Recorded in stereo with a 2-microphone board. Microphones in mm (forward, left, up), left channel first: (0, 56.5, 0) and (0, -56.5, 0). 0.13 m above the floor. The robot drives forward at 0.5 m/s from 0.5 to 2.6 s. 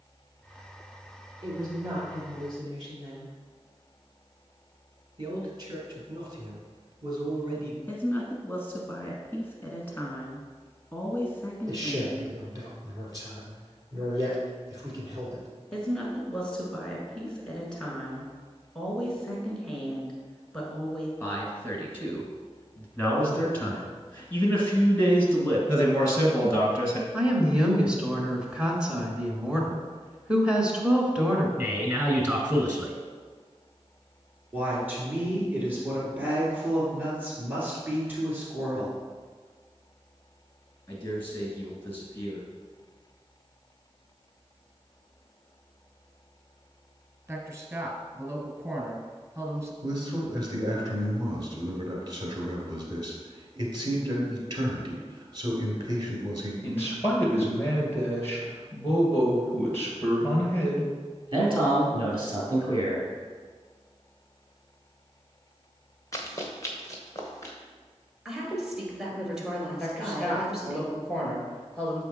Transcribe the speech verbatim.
It was not a hallucination then. The old church at Nottingham was already... His method was to buy a piece at a time, always second-hand. The share will no doubt never return, nor yet if we can help it. His method was to buy a piece at a time, always second-hand, but always... five thirty-two. Now is their time. Even a few days delay. Nothing more simple, Doctor said. I am the youngest daughter of Kansai the Immortal, who has twelve daughters. Nay, now you talk foolishly. Why, to me it is what a bag full of nuts must be to a squirrel. I dare say he will disappear. Doctor Scott, a local coroner, held himself... Blissful as the afternoon was delivered up to such a revel as this, it seemed an eternity, so impatient was he. In spite of his mad dash, Bobo would spurt on ahead. Then Tom noticed something queer. I happened to speak of that river to our livestock guide. Doctor Scott, a local coroner, held him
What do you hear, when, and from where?
1.4 s a woman speaking: 40° right (ahead or behind), 3 m; by 3.3 s 35° right (ahead or behind), 3 m
5.2 s a man speaking: 35° right (ahead or behind), 2 m
7.9 s a woman speaking: 20° left (ahead or behind), 1.2 m
11.7 s a man speaking: 30° right (ahead or behind), 3 m
15.7 s a woman speaking: 5° left (ahead or behind), 1.5 m
21.2 s a man speaking: 15° left (ahead or behind), 1.5 m
23.0 s a man speaking: 20° left (ahead or behind), 1.8 m
25.7 s a man speaking: 30° left (ahead or behind), 1.6 m
27.1 s a woman speaking: 10° right (ahead or behind), 1.3 m
31.6 s a man speaking: 15° right (ahead or behind), 1.3 m
34.5 s a woman speaking: 15° right (ahead or behind), 2.5 m
40.9 s a man speaking: 20° left (ahead or behind), 1.9 m
47.3 s a man speaking: 25° right (ahead or behind), 1.3 m
49.8 s a man speaking: 40° right (ahead or behind), 2 m
56.6 s a man speaking: 20° left (ahead or behind), 2 m
61.3 s a man speaking: 45° right (ahead or behind), 2.5 m
66.1 s running footsteps: 30° left (ahead or behind), 1.3 m
68.2 s a woman speaking: 5° right (ahead or behind), 2.5 m
69.8 s a man speaking: 10° left (ahead or behind), 2.5 m